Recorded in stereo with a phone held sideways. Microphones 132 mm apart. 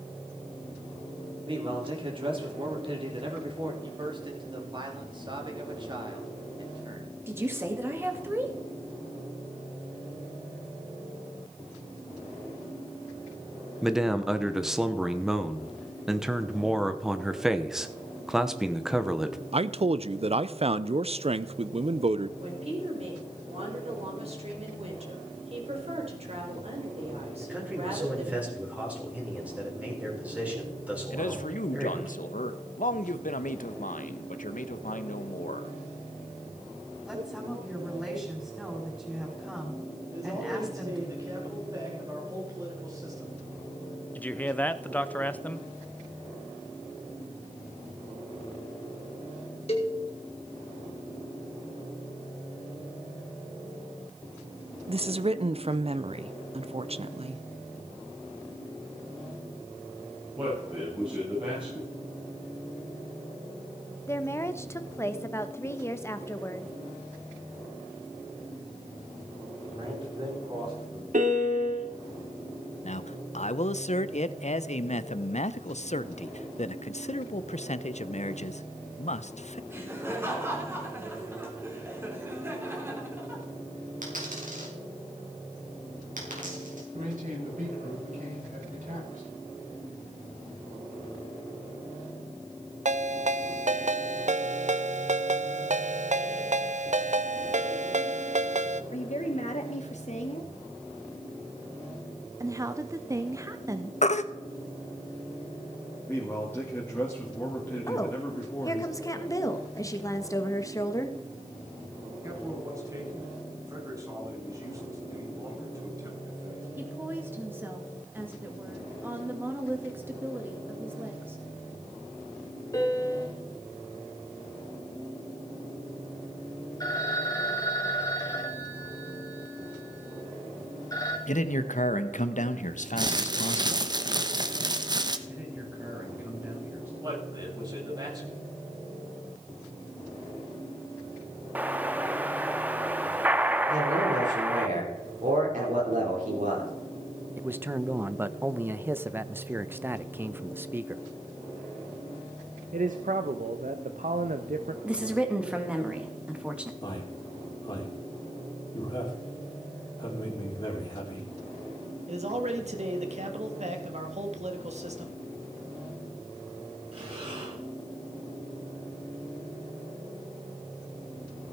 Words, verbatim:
Meanwhile, Dick had dressed with more rapidity than ever before. He burst into the violent sobbing of a child and turned. Did you say that I have three? Madame uttered a slumbering moan and turned more upon her face, clasping the coverlet. I told you that I found your strength with women voters. When Peter Mink wandered along a stream in winter, he preferred to travel under the ice. The country was so infested with hostile Indians that it made their position thus alone. And as for you, John Silver, long you've been a mate of mine, but you're mate of mine no more. Let some of your relations know that you have come and ask them to the capital bank of our whole political system. Did you hear that? The doctor asked them. This is written from memory, unfortunately. What then was in the basket? Their marriage took place about three years afterward. Now, I will assert it as a mathematical certainty that a considerable percentage of marriages must fail. And the beetroot came at the cows. Are you very mad at me for saying it? And how did the thing happen? Meanwhile, Dick had dressed with more rapidity oh, than ever before. Here comes Captain Biddle, as she glanced over her shoulder. Captain was taken. Frederick saw that it was useless any longer to attempt defense. He poised himself, as it were, on the monolithic stability of his legs. Get in your car and come down here as fast as possible. Get in your car and come down here. What then was in the basket? And no notion where or at what level he was. It was turned on, but only a hiss of atmospheric static came from the speaker. It is probable that the pollen of different... This is written from memory, unfortunately. I, I, you have, have made me very happy. It is already today the capital fact of our whole political system.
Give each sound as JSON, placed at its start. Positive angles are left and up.
{"t": 1.5, "sound": "a man speaking", "side_deg": -40, "distance_m": 3.5}
{"t": 3.8, "sound": "a man speaking", "side_deg": -35, "distance_m": 3.0}
{"t": 7.3, "sound": "a woman speaking", "side_deg": -15, "distance_m": 2.5}
{"t": 13.8, "sound": "a man speaking", "side_deg": -5, "distance_m": 1.0}
{"t": 19.5, "sound": "a man speaking", "side_deg": -50, "distance_m": 0.5}
{"t": 22.4, "sound": "a woman speaking", "side_deg": -50, "distance_m": 4.0}
{"t": 27.4, "sound": "a man speaking", "side_deg": -10, "distance_m": 4.0}
{"t": 31.1, "sound": "a man speaking", "side_deg": 80, "distance_m": 0.9}
{"t": 37.1, "sound": "a woman speaking", "side_deg": -5, "distance_m": 6.0}
{"t": 40.1, "sound": "a man speaking", "side_deg": -25, "distance_m": 3.0}
{"t": 44.1, "sound": "a man speaking", "side_deg": 10, "distance_m": 0.6}
{"t": 49.7, "sound": "a cowbell", "side_deg": 50, "distance_m": 2.0}
{"t": 54.9, "sound": "a woman speaking", "side_deg": -50, "distance_m": 0.7}
{"t": 60.4, "sound": "a man speaking", "side_deg": -40, "distance_m": 6.0}
{"t": 64.1, "sound": "a woman speaking", "side_deg": 20, "distance_m": 1.0}
{"t": 69.8, "sound": "a man speaking", "side_deg": -35, "distance_m": 9.0}
{"t": 71.1, "sound": "a piano", "side_deg": -75, "distance_m": 2.0}
{"t": 72.8, "sound": "a man speaking", "side_deg": 60, "distance_m": 0.6}
{"t": 79.7, "sound": "laughter", "side_deg": -15, "distance_m": 3.5}
{"t": 84.0, "sound": "a dropped coin", "side_deg": -80, "distance_m": 5.0}
{"t": 86.9, "sound": "a man speaking", "side_deg": -80, "distance_m": 8.5}
{"t": 92.8, "sound": "a ringtone", "side_deg": -65, "distance_m": 0.6}
{"t": 98.9, "sound": "a woman speaking", "side_deg": 60, "distance_m": 2.5}
{"t": 102.4, "sound": "a woman speaking", "side_deg": -25, "distance_m": 0.7}
{"t": 104.0, "sound": "a baby crying", "side_deg": 60, "distance_m": 0.7}
{"t": 106.1, "sound": "a man speaking", "side_deg": 15, "distance_m": 2.5}
{"t": 107.9, "sound": "a woman speaking", "side_deg": 25, "distance_m": 1.3}
{"t": 112.2, "sound": "a man speaking", "side_deg": -25, "distance_m": 7.5}
{"t": 116.8, "sound": "a woman speaking", "side_deg": -15, "distance_m": 2.5}
{"t": 122.7, "sound": "a piano", "side_deg": 25, "distance_m": 2.5}
{"t": 126.8, "sound": "a phone ringing", "side_deg": 25, "distance_m": 2.5}
{"t": 131.3, "sound": "a man speaking", "side_deg": 70, "distance_m": 1.1}
{"t": 133.0, "sound": "crumpling", "side_deg": -30, "distance_m": 1.0}
{"t": 135.3, "sound": "a man speaking", "side_deg": -15, "distance_m": 5.5}
{"t": 137.0, "sound": "a man speaking", "side_deg": -35, "distance_m": 9.0}
{"t": 141.6, "sound": "an explosion", "side_deg": -10, "distance_m": 0.7}
{"t": 143.7, "sound": "a man speaking", "side_deg": -75, "distance_m": 4.5}
{"t": 147.4, "sound": "a man speaking", "side_deg": -15, "distance_m": 0.6}
{"t": 152.7, "sound": "a man speaking", "side_deg": -80, "distance_m": 0.8}
{"t": 154.8, "sound": "a woman speaking", "side_deg": -10, "distance_m": 2.0}
{"t": 156.8, "sound": "a man speaking", "side_deg": 30, "distance_m": 3.0}
{"t": 162.1, "sound": "a man speaking", "side_deg": -55, "distance_m": 1.9}
{"t": 166.9, "sound": "breathing", "side_deg": -45, "distance_m": 7.5}